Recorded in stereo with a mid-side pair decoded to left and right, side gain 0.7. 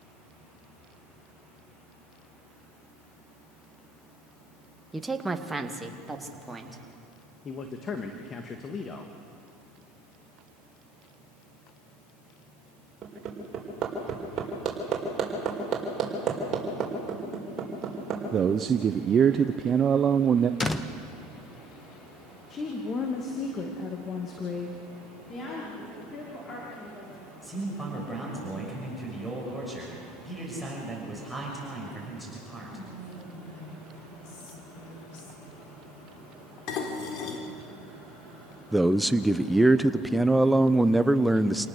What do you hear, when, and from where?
4.9 s a woman speaking: 10° right, 1.5 m
7.5 s a man speaking: 35° left, 1.8 m
13.0 s hammering: 35° right, 5 m
18.3 s a man speaking: 35° right, 0.7 m
20.6 s a door slam: 15° left, 1.3 m
22.5 s a woman speaking: 35° left, 2 m
25.3 s a woman speaking: 35° left, 5 m
27.4 s a man speaking: straight ahead, 6.5 m
32.6 s whispering: 70° left, 10 m
36.7 s dishes clattering: 55° left, 3.5 m
38.7 s a man speaking: 5° right, 0.9 m